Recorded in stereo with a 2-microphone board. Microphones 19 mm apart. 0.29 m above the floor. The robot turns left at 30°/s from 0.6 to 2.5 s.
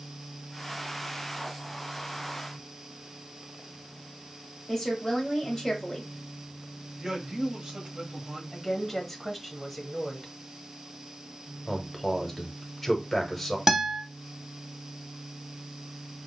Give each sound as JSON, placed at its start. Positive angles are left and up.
{"t": 4.7, "sound": "a woman speaking", "side_deg": 25, "distance_m": 1.4}
{"t": 7.0, "sound": "a man speaking", "side_deg": -35, "distance_m": 1.1}
{"t": 8.5, "sound": "a woman speaking", "side_deg": 0, "distance_m": 1.1}
{"t": 11.7, "sound": "a man speaking", "side_deg": 5, "distance_m": 0.9}
{"t": 13.7, "sound": "a guitar", "side_deg": -25, "distance_m": 0.8}